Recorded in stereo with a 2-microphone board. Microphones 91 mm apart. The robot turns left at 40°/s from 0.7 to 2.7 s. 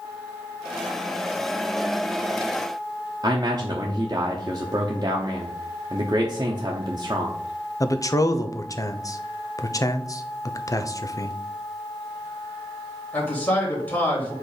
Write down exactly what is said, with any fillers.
I imagine that when he died, he was a broken-down man, and the great saints haven't been strong. A betrothal, perchance. Perchance, a catastrophe. At the sight of Todd's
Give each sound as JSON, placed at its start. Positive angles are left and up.
{"t": 3.2, "sound": "a man speaking", "side_deg": -45, "distance_m": 0.9}
{"t": 7.8, "sound": "a man speaking", "side_deg": 40, "distance_m": 0.7}
{"t": 13.1, "sound": "a man speaking", "side_deg": 20, "distance_m": 3.0}